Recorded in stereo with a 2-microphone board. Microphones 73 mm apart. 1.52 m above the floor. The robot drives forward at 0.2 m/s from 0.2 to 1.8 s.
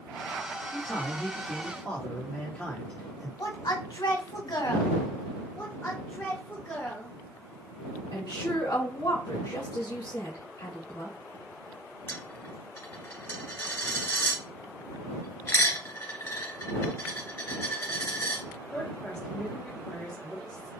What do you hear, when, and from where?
0.7 s a man speaking: 20° left (ahead or behind), 1.0 m; by 3.3 s 15° left (ahead or behind), 1.2 m
3.4 s a woman speaking: 75° left (ahead or behind), 0.9 m
5.6 s a woman speaking: 25° left (ahead or behind), 0.9 m
8.1 s a woman speaking: 60° left (ahead or behind), 1.0 m
12.1 s a dropped coin: 30° left (ahead or behind), 1.7 m
18.7 s a woman speaking: 15° left (ahead or behind), 1.3 m